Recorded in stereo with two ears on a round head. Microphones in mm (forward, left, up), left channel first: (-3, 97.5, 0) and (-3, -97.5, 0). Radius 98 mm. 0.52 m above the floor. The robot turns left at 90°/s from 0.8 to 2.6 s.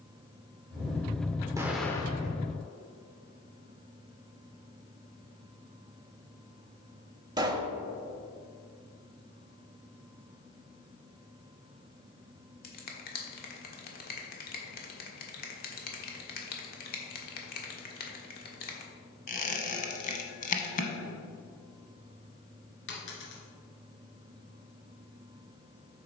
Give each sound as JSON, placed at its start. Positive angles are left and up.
{"t": 1.6, "sound": "an explosion", "azimuth_deg": -160, "distance_m": 1.0}
{"t": 7.4, "sound": "a pop", "side_deg": -20, "distance_m": 0.7}
{"t": 12.6, "sound": "a finger snap", "side_deg": 45, "distance_m": 1.4}
{"t": 19.3, "sound": "a squeak", "side_deg": 40, "distance_m": 1.1}
{"t": 22.9, "sound": "a dropped coin", "side_deg": 55, "distance_m": 2.0}